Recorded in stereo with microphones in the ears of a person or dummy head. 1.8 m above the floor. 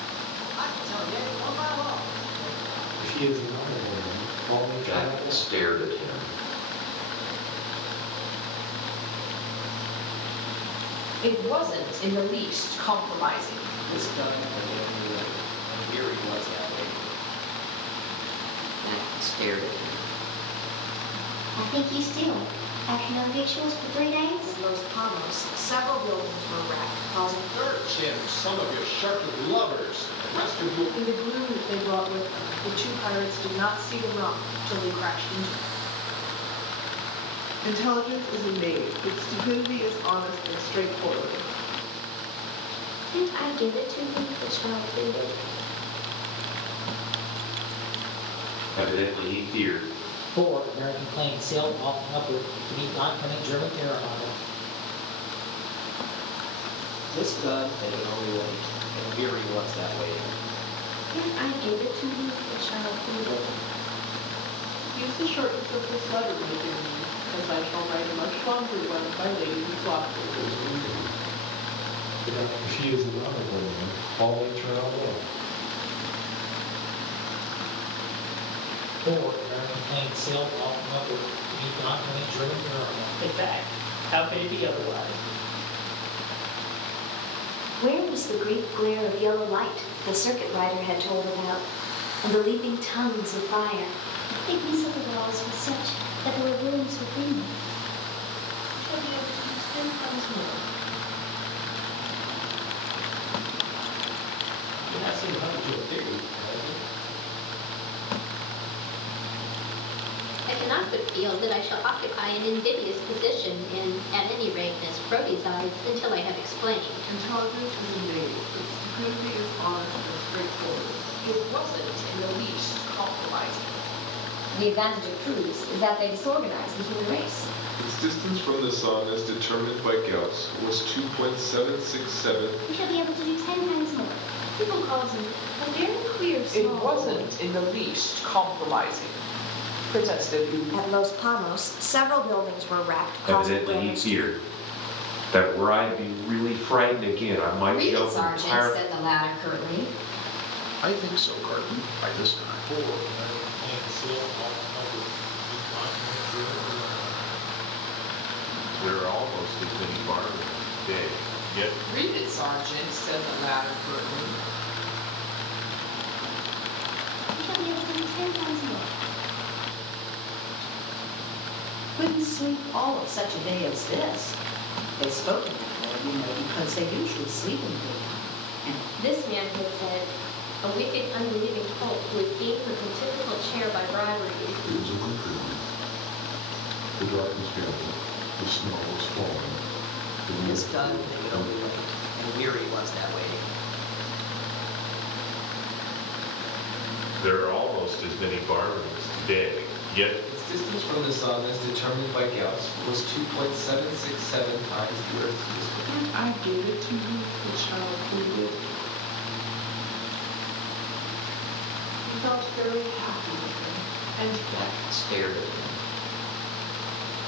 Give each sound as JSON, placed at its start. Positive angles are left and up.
{"t": 0.6, "sound": "a man speaking", "side_deg": -5, "distance_m": 1.5}
{"t": 3.0, "sound": "a man speaking", "side_deg": -55, "distance_m": 0.6}
{"t": 4.9, "sound": "a man speaking", "side_deg": 20, "distance_m": 1.1}
{"t": 11.2, "sound": "a woman speaking", "side_deg": 10, "distance_m": 0.8}
{"t": 13.9, "sound": "a man speaking", "side_deg": 50, "distance_m": 1.0}
{"t": 18.8, "sound": "a man speaking", "side_deg": -65, "distance_m": 0.5}
{"t": 21.6, "sound": "a woman speaking", "side_deg": -10, "distance_m": 1.3}
{"t": 24.4, "sound": "a woman speaking", "side_deg": 75, "distance_m": 1.1}
{"t": 27.5, "sound": "a man speaking", "side_deg": 35, "distance_m": 1.4}
{"t": 30.9, "sound": "a woman speaking", "side_deg": 5, "distance_m": 1.2}
{"t": 37.6, "sound": "a woman speaking", "side_deg": 55, "distance_m": 0.7}
{"t": 43.1, "sound": "a woman speaking", "side_deg": 85, "distance_m": 0.9}
{"t": 48.8, "sound": "a man speaking", "side_deg": 25, "distance_m": 1.2}
{"t": 50.4, "sound": "a man speaking", "side_deg": 20, "distance_m": 0.6}
{"t": 57.1, "sound": "a man speaking", "side_deg": 25, "distance_m": 0.8}
{"t": 61.1, "sound": "a woman speaking", "side_deg": 0, "distance_m": 0.8}
{"t": 65.0, "sound": "a woman speaking", "side_deg": 10, "distance_m": 1.1}
{"t": 70.3, "sound": "a man speaking", "side_deg": 0, "distance_m": 1.1}
{"t": 72.6, "sound": "a man speaking", "side_deg": 60, "distance_m": 1.5}
{"t": 79.0, "sound": "a man speaking", "side_deg": -35, "distance_m": 0.8}
{"t": 83.2, "sound": "a man speaking", "side_deg": -15, "distance_m": 1.1}
{"t": 87.8, "sound": "a woman speaking", "side_deg": 40, "distance_m": 0.8}
{"t": 94.3, "sound": "a woman speaking", "side_deg": 20, "distance_m": 1.4}
{"t": 98.8, "sound": "a woman speaking", "side_deg": 60, "distance_m": 1.4}
{"t": 104.8, "sound": "a man speaking", "side_deg": 25, "distance_m": 1.2}
{"t": 110.5, "sound": "a woman speaking", "side_deg": 75, "distance_m": 0.9}
{"t": 117.1, "sound": "a woman speaking", "side_deg": -60, "distance_m": 0.5}
{"t": 121.2, "sound": "a woman speaking", "side_deg": 70, "distance_m": 1.2}
{"t": 124.5, "sound": "a woman speaking", "side_deg": 25, "distance_m": 0.9}
{"t": 127.8, "sound": "a man speaking", "side_deg": -55, "distance_m": 0.6}
{"t": 132.7, "sound": "a woman speaking", "side_deg": 35, "distance_m": 0.8}
{"t": 134.6, "sound": "a woman speaking", "side_deg": -5, "distance_m": 1.6}
{"t": 136.5, "sound": "a woman speaking", "side_deg": -10, "distance_m": 0.5}
{"t": 140.7, "sound": "a woman speaking", "side_deg": 45, "distance_m": 0.6}
{"t": 143.3, "sound": "a man speaking", "side_deg": -5, "distance_m": 0.7}
{"t": 147.7, "sound": "a woman speaking", "side_deg": 30, "distance_m": 1.4}
{"t": 150.8, "sound": "a man speaking", "side_deg": 60, "distance_m": 0.7}
{"t": 152.7, "sound": "a man speaking", "side_deg": 0, "distance_m": 1.5}
{"t": 158.8, "sound": "a man speaking", "side_deg": 25, "distance_m": 0.7}
{"t": 161.8, "sound": "a woman speaking", "side_deg": -50, "distance_m": 0.9}
{"t": 167.4, "sound": "a woman speaking", "side_deg": 0, "distance_m": 1.6}
{"t": 172.0, "sound": "a woman speaking", "side_deg": 15, "distance_m": 1.0}
{"t": 179.0, "sound": "a woman speaking", "side_deg": 60, "distance_m": 1.1}
{"t": 184.6, "sound": "a man speaking", "side_deg": 60, "distance_m": 1.5}
{"t": 190.4, "sound": "a man speaking", "side_deg": 75, "distance_m": 0.7}
{"t": 197.2, "sound": "a man speaking", "side_deg": 45, "distance_m": 1.2}
{"t": 200.3, "sound": "a man speaking", "side_deg": 10, "distance_m": 1.0}
{"t": 205.9, "sound": "a woman speaking", "side_deg": -85, "distance_m": 0.7}
{"t": 212.1, "sound": "a woman speaking", "side_deg": -35, "distance_m": 0.7}
{"t": 214.5, "sound": "a man speaking", "side_deg": 70, "distance_m": 1.1}